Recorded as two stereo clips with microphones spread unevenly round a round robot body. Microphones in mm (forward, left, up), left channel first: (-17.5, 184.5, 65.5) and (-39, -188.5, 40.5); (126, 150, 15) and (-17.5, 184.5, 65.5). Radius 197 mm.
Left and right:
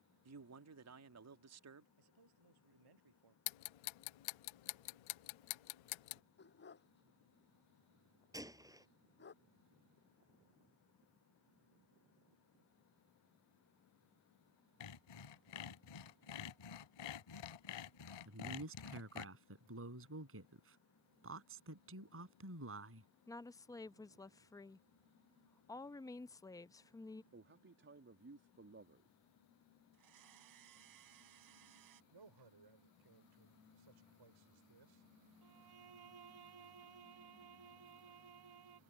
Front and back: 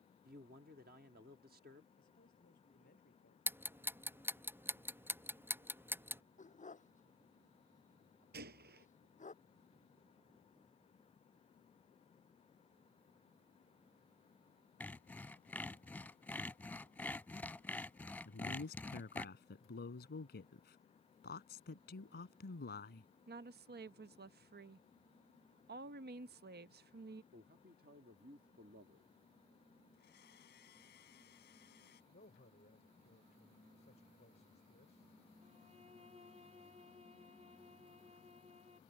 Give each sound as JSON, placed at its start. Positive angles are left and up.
{"t": 0.2, "sound": "a man speaking", "azimuth_deg": -140}
{"t": 2.0, "sound": "a man speaking", "azimuth_deg": -60}
{"t": 3.5, "sound": "ticking", "azimuth_deg": 80}
{"t": 6.4, "sound": "a dog barking", "azimuth_deg": 25}
{"t": 8.3, "sound": "a gunshot", "azimuth_deg": -175}
{"t": 14.8, "sound": "sawing", "azimuth_deg": 75}
{"t": 18.2, "sound": "a woman speaking", "azimuth_deg": -35}
{"t": 23.3, "sound": "a woman speaking", "azimuth_deg": 170}
{"t": 27.3, "sound": "a man speaking", "azimuth_deg": -150}
{"t": 29.9, "sound": "a blender", "azimuth_deg": -50}
{"t": 32.1, "sound": "a man speaking", "azimuth_deg": -65}
{"t": 35.4, "sound": "a violin", "azimuth_deg": -120}